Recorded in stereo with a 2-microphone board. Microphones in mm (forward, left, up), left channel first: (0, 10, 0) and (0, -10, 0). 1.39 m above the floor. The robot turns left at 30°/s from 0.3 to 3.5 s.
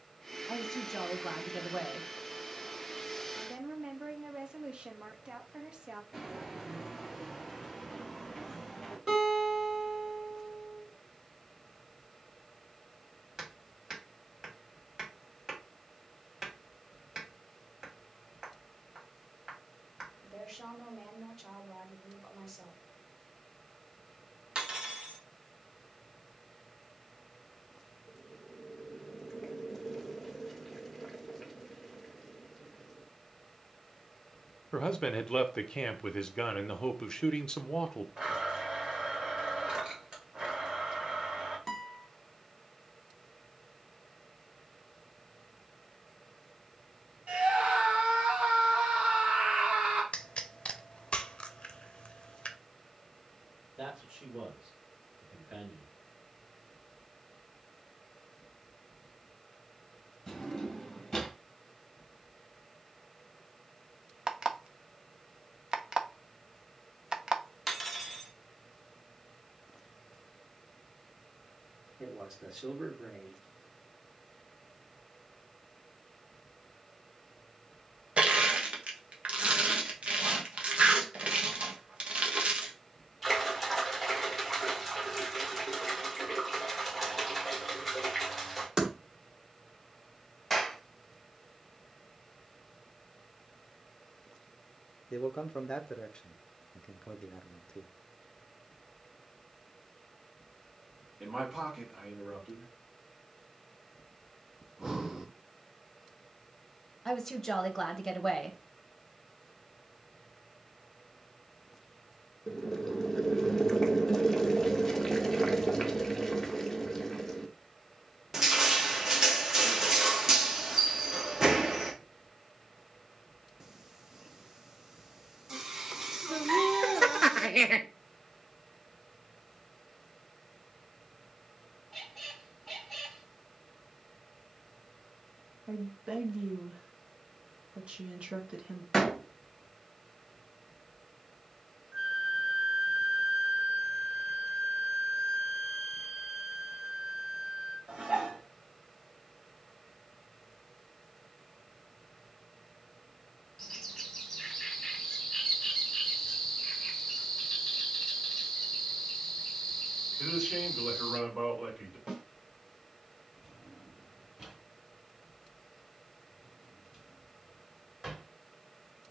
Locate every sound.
0.5 s a woman speaking: 40° left, 0.9 m; by 2.1 s 10° right, 0.9 m
3.4 s a woman speaking: 65° right (ahead or behind), 0.8 m; by 6.0 s 60° right (ahead or behind), 0.8 m
6.1 s footsteps: 20° right (ahead or behind), 1.5 m; by 9.0 s 15° left (ahead or behind), 2 m
9.1 s a guitar: 15° right (ahead or behind), 2.5 m
13.4 s hammering: 20° right (ahead or behind), 2.5 m
20.2 s a woman speaking: 10° right (ahead or behind), 1.4 m
24.6 s cutlery clinking: 45° right (ahead or behind), 1.2 m
28.1 s boiling: 5° right (ahead or behind), 1.0 m
34.7 s a man speaking: 45° left (ahead or behind), 0.6 m
38.2 s a blender: 30° right (ahead or behind), 1.9 m
41.7 s a guitar: 15° left (ahead or behind), 0.8 m
47.3 s a scream: 80° right, 1.6 m
50.1 s a pop: 60° left (ahead or behind), 0.5 m
53.8 s a man speaking: 45° right (ahead or behind), 1.7 m
60.3 s a drawer: 20° left (ahead or behind), 2.0 m
64.3 s an alarm clock: 40° right (ahead or behind), 0.6 m
67.7 s cutlery clinking: 10° left (ahead or behind), 0.8 m
72.0 s a man speaking: 15° right (ahead or behind), 2.5 m
78.2 s crushing: 85° right, 1.0 m
83.2 s a splash: centre (ahead or behind), 1.1 m
88.8 s typing on a keyboard: 25° right (ahead or behind), 1.3 m
90.5 s a clap: 5° right (ahead or behind), 1.5 m
95.1 s a man speaking: 55° left (ahead or behind), 0.5 m
101.2 s a man speaking: 5° right (ahead or behind), 2 m
104.6 s breathing: 15° right (ahead or behind), 0.9 m
107.0 s a woman speaking: 10° left (ahead or behind), 1.0 m
112.5 s boiling: 20° left (ahead or behind), 0.7 m
118.3 s crushing: 35° right (ahead or behind), 1.0 m
123.6 s singing: 30° right (ahead or behind), 0.6 m
126.5 s laughter: 5° right (ahead or behind), 0.6 m
131.9 s a squeak: 5° right (ahead or behind), 1.0 m
135.7 s a woman speaking: 60° right (ahead or behind), 1.1 m
138.9 s a door slam: 20° left (ahead or behind), 1.7 m
141.9 s a flute: 15° right (ahead or behind), 1.3 m
147.9 s dishes clattering: 70° right (ahead or behind), 1.6 m
153.6 s a bird: 20° left (ahead or behind), 1.1 m
160.2 s a man speaking: 15° right (ahead or behind), 2.5 m
162.1 s a snare drum: 30° right (ahead or behind), 2.0 m
163.4 s a drawer: 15° right (ahead or behind), 2.5 m